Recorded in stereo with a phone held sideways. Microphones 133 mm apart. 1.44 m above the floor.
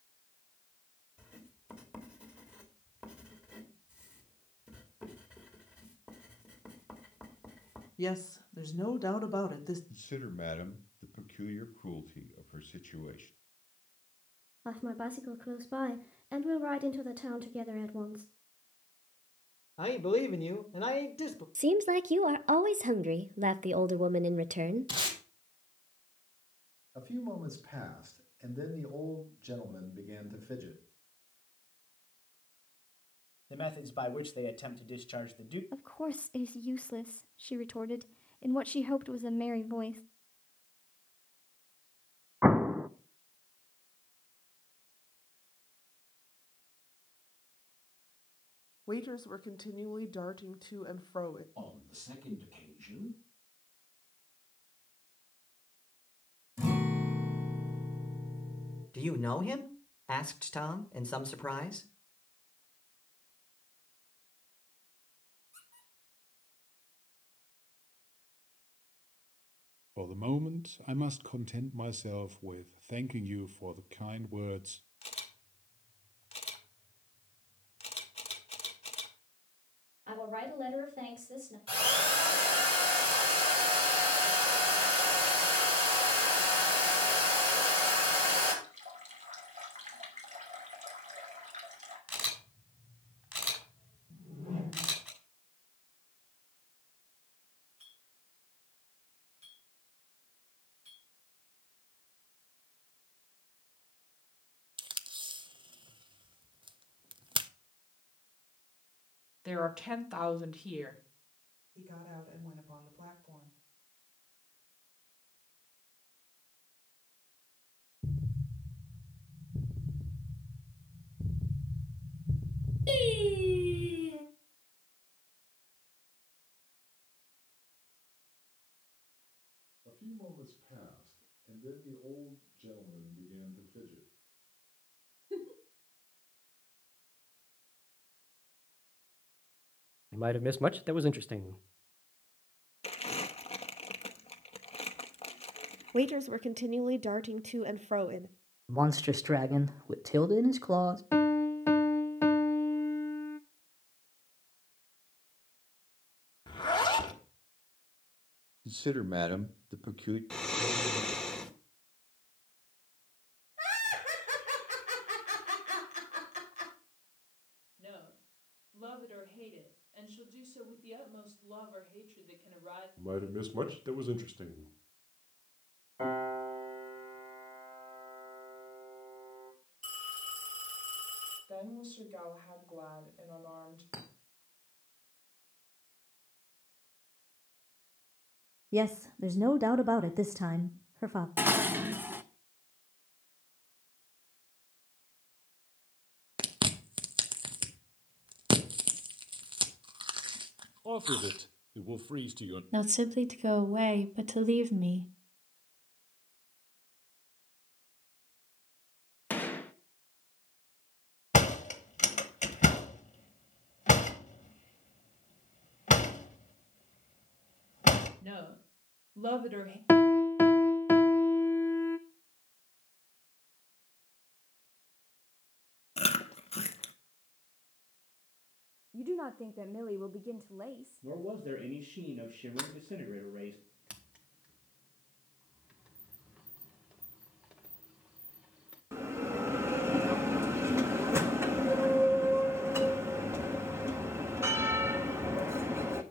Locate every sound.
1.2 s writing: 5° right (ahead or behind), 2.5 m
8.0 s a woman speaking: 25° left (ahead or behind), 1.7 m
9.9 s a man speaking: 70° left (ahead or behind), 1.2 m
14.7 s a woman speaking: 10° right (ahead or behind), 0.9 m
19.8 s a man speaking: 40° left (ahead or behind), 1.2 m
21.6 s a woman speaking: 70° right (ahead or behind), 0.6 m
24.9 s tape being pulled: 35° right (ahead or behind), 2.5 m
26.9 s a man speaking: 20° right (ahead or behind), 4 m
33.5 s a man speaking: 40° left (ahead or behind), 1.3 m
35.7 s a woman speaking: 10° left (ahead or behind), 0.6 m
42.4 s an explosion: 10° right (ahead or behind), 0.6 m
48.9 s a woman speaking: 35° left (ahead or behind), 0.9 m
51.5 s a man speaking: 60° right (ahead or behind), 8.5 m
56.6 s a guitar: 15° right (ahead or behind), 6 m
58.9 s a man speaking: 10° left (ahead or behind), 1.8 m
65.5 s a squeak: 60° right (ahead or behind), 8.5 m
70.0 s a man speaking: 65° right (ahead or behind), 0.6 m
75.0 s a camera shutter: 50° left (ahead or behind), 1.7 m
80.1 s a woman speaking: 85° right, 4.5 m
81.7 s a drill: 45° right (ahead or behind), 7.5 m
88.6 s a running tap: 65° right (ahead or behind), 2.5 m
92.1 s a camera shutter: 10° right (ahead or behind), 5 m
94.1 s a whoosh: 65° right (ahead or behind), 6.5 m
97.8 s a clink: 50° right (ahead or behind), 8 m
104.8 s tape being pulled: 35° right (ahead or behind), 0.6 m
109.5 s a woman speaking: 5° right (ahead or behind), 2 m
111.8 s a woman speaking: 70° right (ahead or behind), 7 m
118.0 s an explosion: 25° right (ahead or behind), 1.7 m
122.9 s singing: 65° right (ahead or behind), 6.5 m
129.8 s a man speaking: 75° right (ahead or behind), 3 m
135.3 s a giggle: 45° right (ahead or behind), 4 m
140.1 s a man speaking: 10° right (ahead or behind), 0.6 m
142.8 s crumpling: 50° left (ahead or behind), 0.9 m
145.9 s a woman speaking: 60° right (ahead or behind), 0.5 m
148.7 s a man speaking: 25° right (ahead or behind), 0.6 m
151.1 s a piano: 20° left (ahead or behind), 0.7 m
156.5 s a zipper: 35° left (ahead or behind), 1.2 m
158.7 s a man speaking: 40° right (ahead or behind), 0.8 m
160.3 s snoring: 5° left (ahead or behind), 1.3 m
163.6 s laughter: 65° right (ahead or behind), 5 m
167.8 s a woman speaking: 65° right (ahead or behind), 3 m
173.0 s a man speaking: 35° right (ahead or behind), 1.8 m
176.0 s a piano: 50° right (ahead or behind), 8 m
179.8 s a phone ringing: 75° right (ahead or behind), 6.5 m
181.5 s a woman speaking: 35° right (ahead or behind), 6.5 m
183.9 s a clink: 20° right (ahead or behind), 2.5 m
188.7 s a woman speaking: 20° right (ahead or behind), 0.5 m
191.4 s dishes clattering: 15° right (ahead or behind), 0.7 m
196.4 s chewing: 40° right (ahead or behind), 0.8 m
200.8 s a man speaking: 40° right (ahead or behind), 0.7 m
202.7 s a woman speaking: 60° right (ahead or behind), 0.7 m
209.3 s a gunshot: 15° left (ahead or behind), 0.9 m
211.3 s a door slam: 65° left (ahead or behind), 1.2 m
218.2 s a woman speaking: 75° right (ahead or behind), 1.9 m
219.9 s a piano: 15° left (ahead or behind), 0.7 m
226.0 s chewing: 50° left (ahead or behind), 0.7 m
228.9 s a woman speaking: 15° right (ahead or behind), 0.6 m
231.0 s a man speaking: 75° right (ahead or behind), 2.5 m
232.6 s a sliding door: 10° right (ahead or behind), 1.6 m
238.9 s a bell: 20° right (ahead or behind), 1.4 m